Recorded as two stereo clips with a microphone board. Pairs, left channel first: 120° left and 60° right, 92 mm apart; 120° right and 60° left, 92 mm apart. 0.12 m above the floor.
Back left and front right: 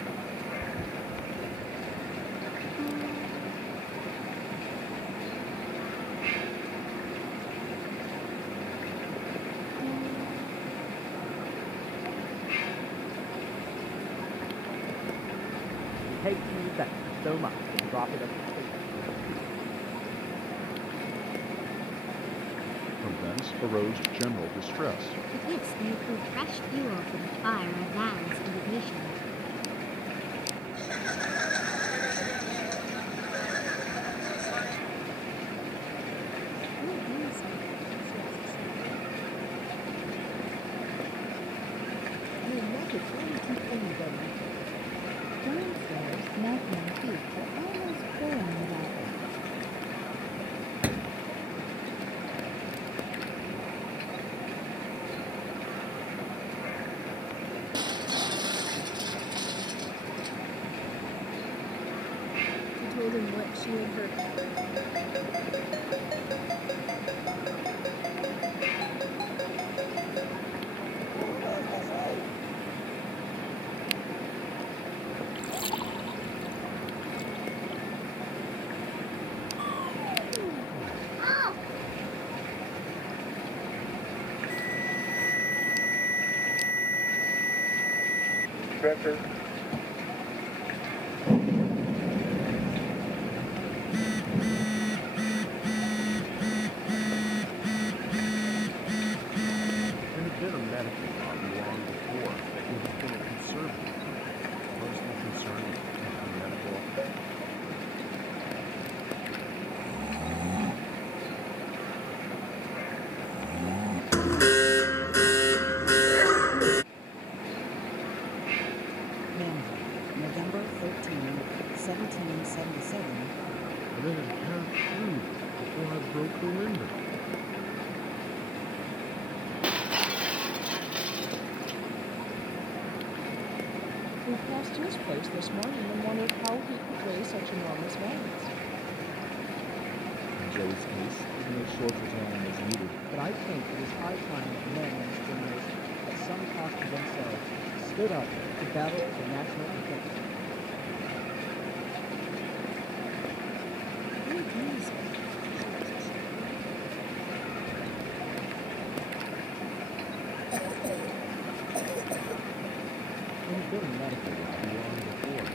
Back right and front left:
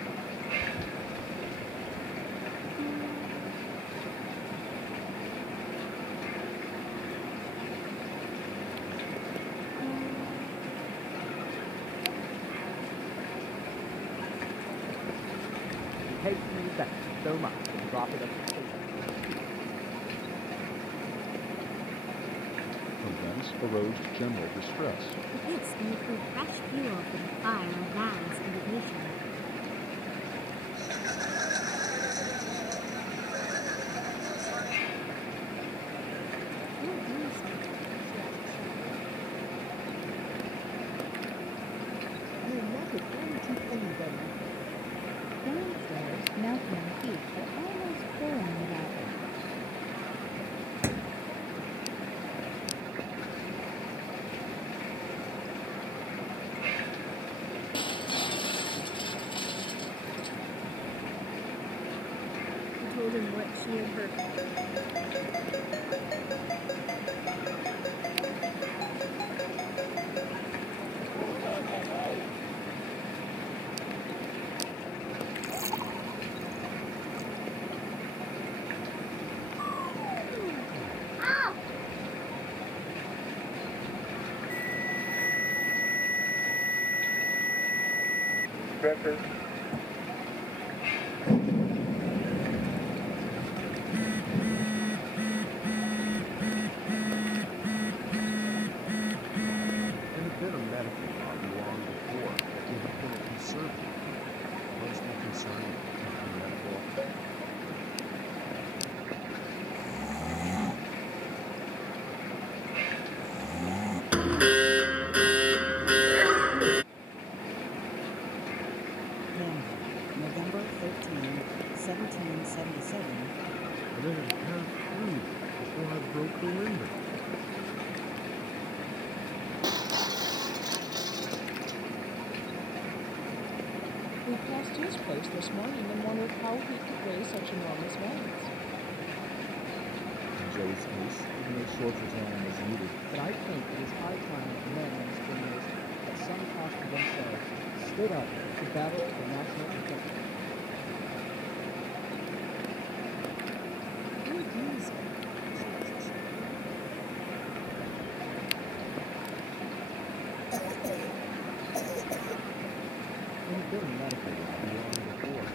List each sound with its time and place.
0.6 s a toilet flushing: 90° right
2.8 s a guitar: 30° left
9.8 s a guitar: 30° right
16.1 s a man speaking: straight ahead
23.0 s a man speaking: 140° right
25.3 s a woman speaking: 60° left
30.7 s laughter: 45° left
36.8 s a woman speaking: 135° left
42.4 s a man speaking: 100° left
45.5 s a woman speaking: 45° right
50.8 s a thud: 10° left
57.7 s breaking glass: 95° right
62.8 s a woman speaking: 115° left
64.2 s a ringtone: 85° right
71.1 s a shout: 175° left
75.3 s a splash: 115° left
79.6 s crushing: 60° right
81.2 s a shout: 20° right
84.5 s an alarm: 175° left
89.7 s a thud: 75° left
91.3 s a door slam: 135° right
93.7 s a phone buzzing: 30° left
100.1 s a man speaking: 10° left
107.0 s a cowbell: 15° right
109.8 s snoring: 25° right
114.1 s an alarm: 120° left
119.3 s a man speaking: straight ahead
123.9 s a man speaking: straight ahead
129.6 s breaking glass: 15° left
134.3 s a woman speaking: 95° right
140.4 s a man speaking: 95° left
143.1 s a man speaking: 160° right
149.0 s a cowbell: 45° right
154.2 s a woman speaking: 95° left
160.5 s a cough: 80° right
163.5 s a man speaking: 15° left